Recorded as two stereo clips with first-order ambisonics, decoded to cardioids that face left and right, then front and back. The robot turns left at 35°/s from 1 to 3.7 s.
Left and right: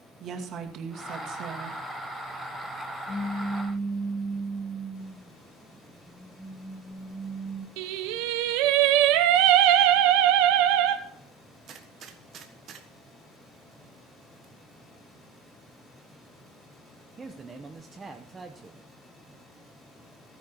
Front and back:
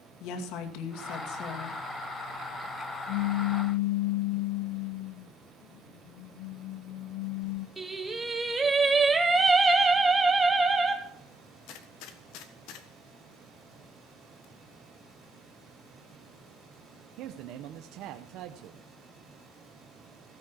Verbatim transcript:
Yes, I do, said Sarah. Here's the name on this tag tied to it.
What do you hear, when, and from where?
0.2 s a woman speaking: 35° right, 2 m; by 1.8 s 60° right, 2 m
3.1 s a pop: 20° left, 0.6 m; by 7.7 s straight ahead, 0.6 m
7.8 s singing: 100° right, 1.2 m
11.7 s a gunshot: 30° right, 1.4 m
17.2 s a man speaking: 165° right, 0.8 m